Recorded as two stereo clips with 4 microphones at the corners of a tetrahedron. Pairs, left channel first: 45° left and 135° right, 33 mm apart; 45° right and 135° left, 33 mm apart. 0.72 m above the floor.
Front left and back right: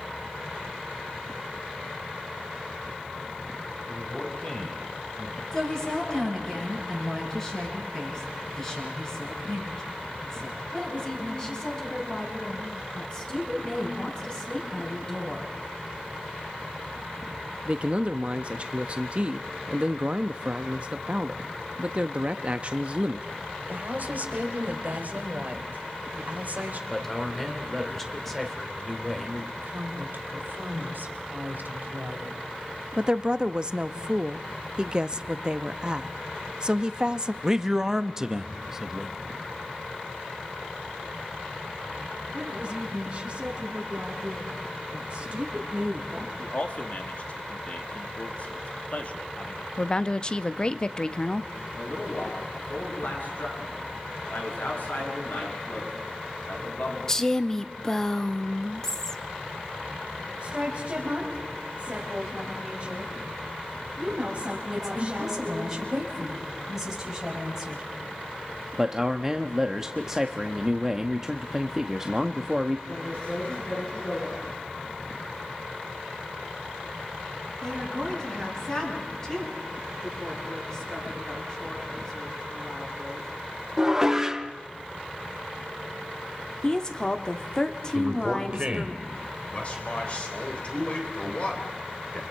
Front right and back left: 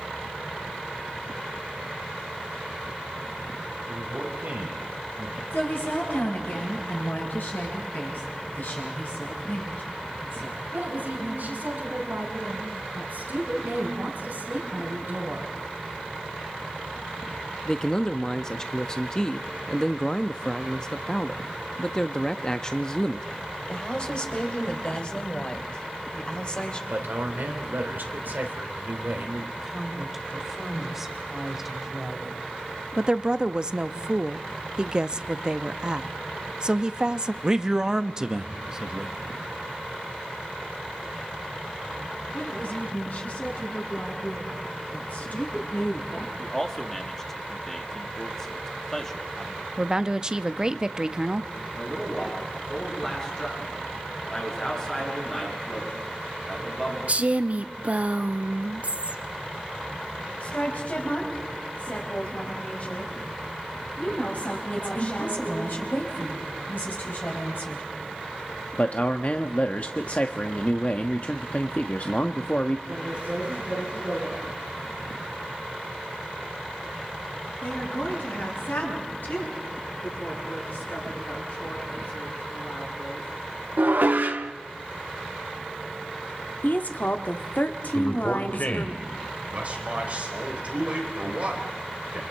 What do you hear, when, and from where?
3.9 s a man speaking: 100° left, 4.5 m; by 5.4 s 115° left, 3.5 m
5.5 s a woman speaking: 25° right, 8.5 m
10.7 s a woman speaking: 110° left, 7 m
17.6 s a man speaking: 100° right, 0.5 m
23.7 s a woman speaking: 100° right, 3 m
26.9 s a man speaking: 130° left, 2.5 m
29.6 s a woman speaking: 140° right, 2.5 m
33.0 s a woman speaking: straight behind, 0.6 m
37.4 s a man speaking: 170° left, 0.8 m
42.3 s a woman speaking: 75° right, 5.5 m
46.4 s a man speaking: 30° left, 1.5 m
49.8 s a woman speaking: 90° left, 0.6 m
51.7 s a man speaking: 35° left, 7.5 m
57.1 s a woman speaking: 115° left, 0.9 m
60.4 s a woman speaking: 80° right, 3.5 m
64.7 s a woman speaking: 55° right, 5 m
68.8 s a man speaking: 60° right, 0.9 m
72.9 s a woman speaking: 75° left, 9.5 m
77.6 s a woman speaking: 20° right, 10 m
83.8 s dishes clattering: 155° left, 0.9 m
86.6 s a woman speaking: 15° right, 1.2 m
87.9 s a man speaking: 75° right, 2.5 m
89.5 s a man speaking: 95° left, 4 m